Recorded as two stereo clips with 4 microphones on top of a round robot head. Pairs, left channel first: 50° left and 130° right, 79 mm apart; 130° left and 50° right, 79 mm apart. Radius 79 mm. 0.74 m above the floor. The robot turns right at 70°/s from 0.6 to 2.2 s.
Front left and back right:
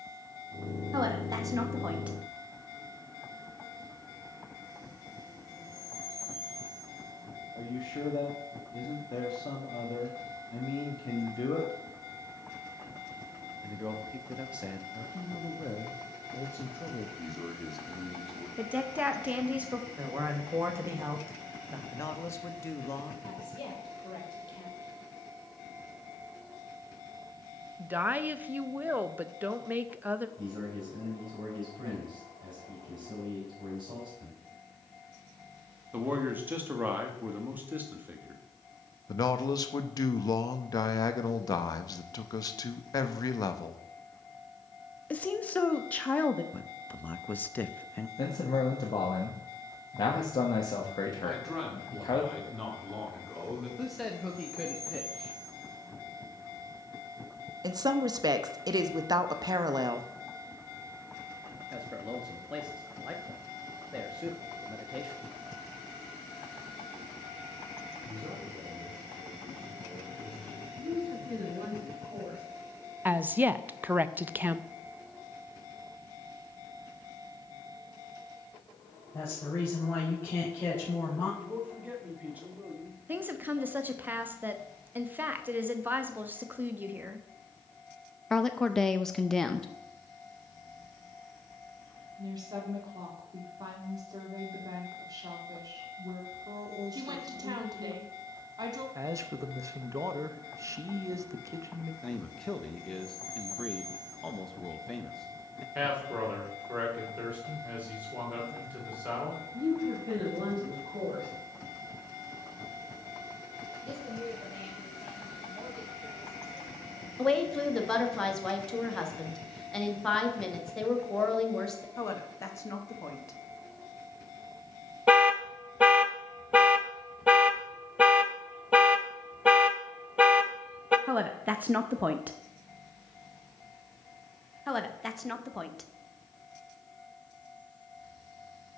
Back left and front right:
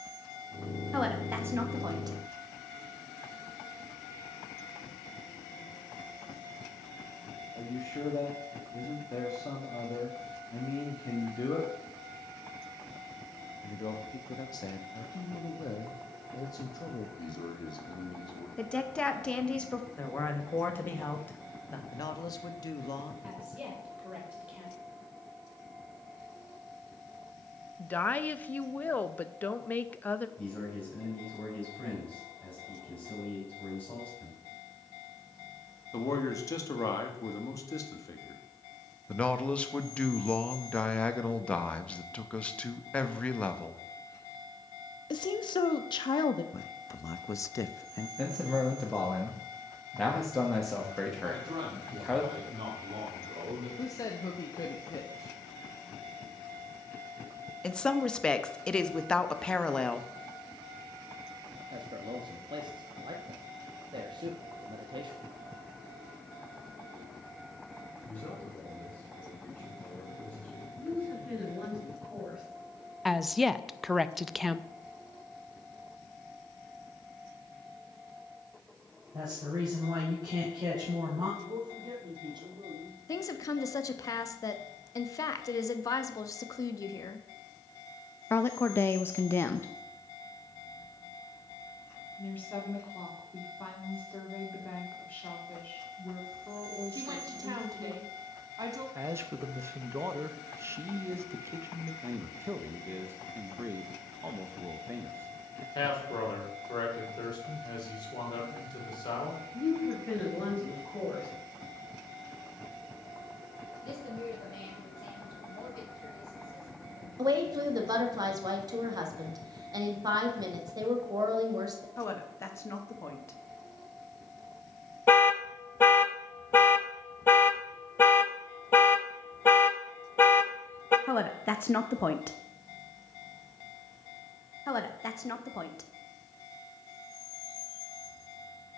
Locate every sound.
0.9 s a woman speaking: 140° right, 1.6 m; by 2.2 s 50° right, 1.6 m
7.5 s a man speaking: 80° left, 1.2 m
13.6 s a man speaking: 160° left, 0.8 m
14.9 s a man speaking: 110° left, 1.2 m
17.2 s a man speaking: 145° left, 1.6 m
18.6 s a woman speaking: 170° right, 0.9 m
20.0 s a man speaking: 175° right, 1.4 m
21.9 s a man speaking: 105° left, 1.1 m
23.2 s a woman speaking: 20° left, 4 m
27.8 s a woman speaking: 175° right, 0.6 m
30.4 s a man speaking: 160° right, 5 m
35.9 s a man speaking: 170° left, 1.5 m
39.1 s a man speaking: 60° left, 1.0 m
45.1 s a woman speaking: 125° left, 0.9 m
46.5 s a man speaking: 110° left, 0.7 m
48.2 s a man speaking: 40° left, 1.4 m
51.2 s a man speaking: 35° right, 2.5 m
53.8 s a man speaking: 145° left, 1.1 m
57.6 s a woman speaking: 150° right, 0.8 m
61.7 s a man speaking: 50° right, 0.9 m
68.0 s a man speaking: 160° right, 3.5 m
70.8 s a woman speaking: 135° right, 3.5 m
73.0 s a woman speaking: 135° right, 0.5 m
79.1 s a woman speaking: 10° right, 3.5 m
81.4 s a man speaking: 60° right, 2 m
83.1 s a woman speaking: 170° left, 0.9 m
88.3 s a woman speaking: 130° left, 0.6 m
92.2 s a woman speaking: 165° right, 2 m
96.9 s a woman speaking: 90° right, 1.5 m
99.0 s a man speaking: 95° right, 0.9 m
102.0 s a man speaking: 25° right, 0.8 m
105.8 s a man speaking: 160° left, 3 m
109.5 s a woman speaking: 160° right, 4 m
113.8 s a woman speaking: 175° left, 4.5 m
117.2 s a woman speaking: 30° right, 1.7 m
122.0 s a woman speaking: 90° left, 1.4 m
125.1 s an alarm: 170° left, 0.8 m
131.1 s a woman speaking: 175° left, 0.6 m
134.7 s a woman speaking: 140° left, 1.1 m